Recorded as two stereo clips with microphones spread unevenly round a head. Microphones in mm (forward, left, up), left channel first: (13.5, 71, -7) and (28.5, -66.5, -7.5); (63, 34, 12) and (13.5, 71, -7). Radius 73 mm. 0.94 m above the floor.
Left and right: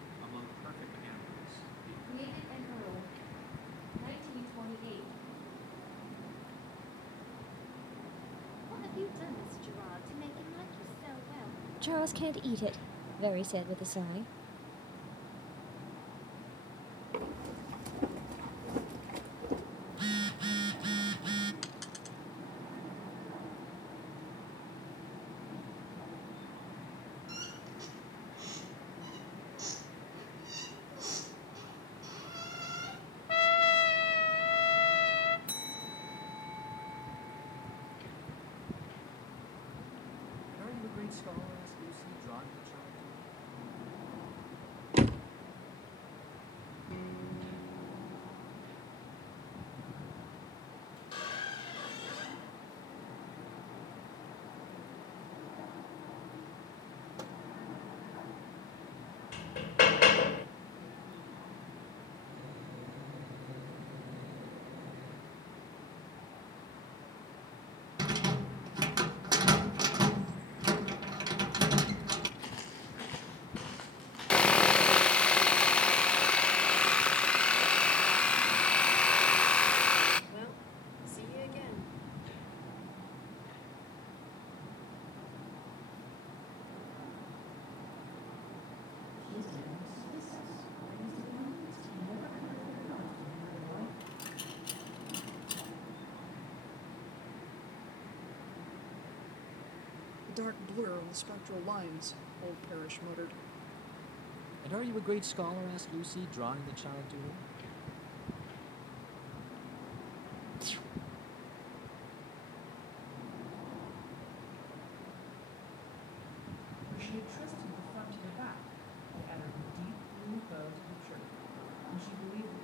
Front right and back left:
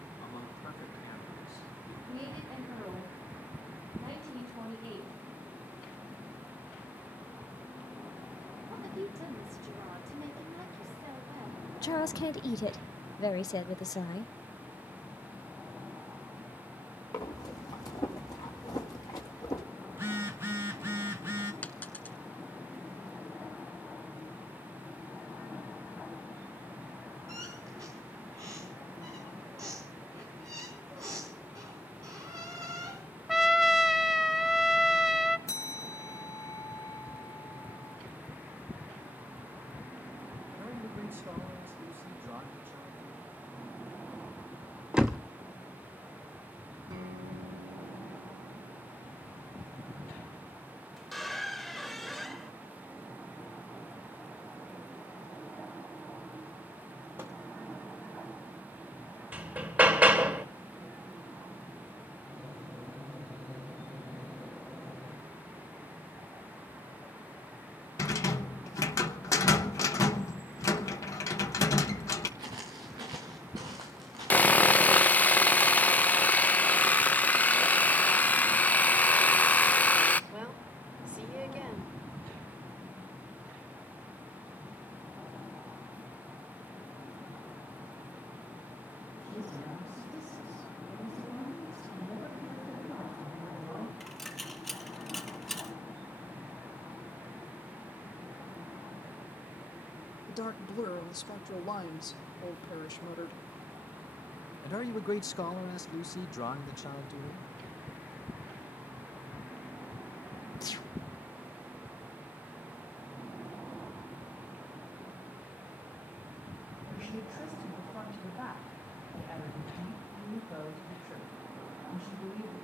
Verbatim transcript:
among perfect animals. Created in Earl, nineteen twenty-eight. What have you done, Miss Gerard, to make him like you so well? Charles can't eat it, Very said with a sigh. The dark blur of the spectral lines, old Parrish muttered. And are you a great scholar? Asked Lucy, drawing the child to her. She had trusted the front to the back. They added a deep blue bow to the shirt, and she believed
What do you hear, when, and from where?
0.2 s a man speaking: 50° right, 5.5 m; by 2.0 s 70° right, 5 m
2.1 s a woman speaking: 155° right, 8 m
8.7 s a woman speaking: 165° right, 2.5 m
11.8 s a woman speaking: 35° right, 0.5 m
17.1 s breathing: 80° right, 1.7 m
19.9 s a phone buzzing: 140° right, 0.5 m
21.6 s a dropped coin: 5° left, 1.7 m
27.3 s a squeak: 150° right, 5 m
33.3 s a trumpet: 80° left, 1.0 m
35.5 s a bell: 5° right, 0.7 m
40.5 s a man speaking: 160° right, 1.5 m
44.9 s a door slam: 135° right, 0.6 m
46.9 s a guitar: 150° left, 5.5 m
51.0 s a squeak: 45° left, 1.7 m
57.2 s a microwave: 150° right, 1.1 m
59.3 s hammering: 80° left, 3.5 m
62.2 s breathing: 120° right, 3.5 m
68.0 s a rattle: 45° right, 0.9 m
72.4 s footsteps: 160° left, 4.5 m; by 74.6 s 170° right, 5.5 m
74.3 s sawing: 25° left, 0.6 m
80.3 s a woman speaking: 75° left, 3.5 m
89.2 s a man speaking: 125° right, 10 m
94.0 s a dropped coin: 45° left, 2.5 m
100.3 s a woman speaking: 55° right, 1.0 m
104.6 s a man speaking: 45° right, 0.6 m
110.6 s a gunshot: 35° right, 0.7 m
116.9 s a woman speaking: 130° right, 7 m